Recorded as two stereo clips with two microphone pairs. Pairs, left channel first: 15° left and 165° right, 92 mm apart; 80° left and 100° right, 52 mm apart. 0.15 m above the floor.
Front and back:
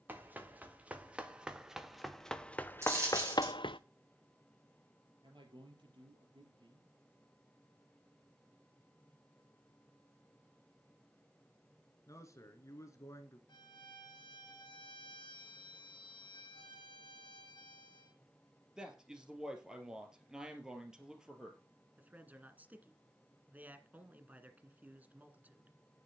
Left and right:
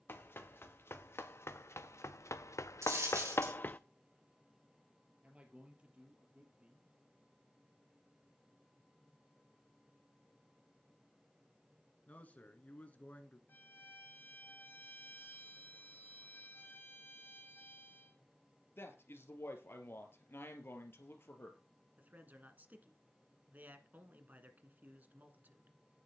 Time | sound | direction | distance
0.1 | running footsteps | 125° left | 2.5 m
2.8 | a dropped coin | 110° right | 5.5 m
5.2 | a man speaking | 160° right | 4 m
12.1 | a man speaking | 45° left | 1.6 m
13.5 | a violin | 40° left | 1.5 m
18.8 | a man speaking | 110° left | 2.5 m
22.0 | a man speaking | 110° right | 1.6 m